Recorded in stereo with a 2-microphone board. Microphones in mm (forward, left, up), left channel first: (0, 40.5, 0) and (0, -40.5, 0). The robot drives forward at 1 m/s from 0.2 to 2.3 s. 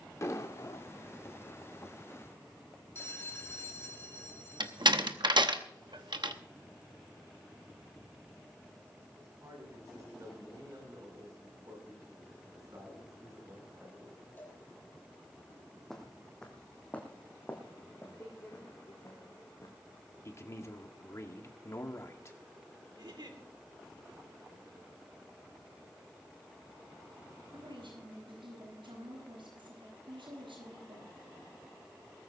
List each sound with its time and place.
0.2 s an explosion: 40° left (ahead or behind), 1.6 m; by 0.9 s 60° left (ahead or behind), 1.2 m
3.0 s a bell: 30° left (ahead or behind), 1.4 m
4.6 s a door slam: 65° right (ahead or behind), 0.9 m
9.2 s a man speaking: 40° right (ahead or behind), 7.5 m
14.4 s a cowbell: 25° left (ahead or behind), 5 m
15.9 s footsteps: 5° left (ahead or behind), 2.5 m; by 19.8 s 40° left (ahead or behind), 3.5 m
20.2 s a man speaking: 35° left (ahead or behind), 1.5 m
22.9 s a giggle: 65° right (ahead or behind), 2.5 m
27.5 s a woman speaking: 85° right, 10 m